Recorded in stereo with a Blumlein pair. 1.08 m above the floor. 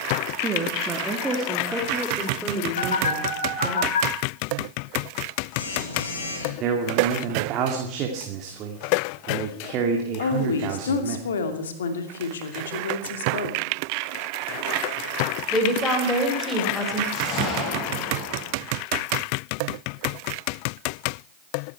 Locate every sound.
0.4 s a woman speaking: 20° right, 2 m; by 3.8 s 10° left, 4.5 m
2.8 s a phone buzzing: 65° left, 4.5 m
6.6 s a man speaking: 35° right, 2.5 m
10.2 s a woman speaking: 60° left, 2.5 m
15.5 s a woman speaking: straight ahead, 4.5 m
17.1 s a whoosh: 25° left, 8.5 m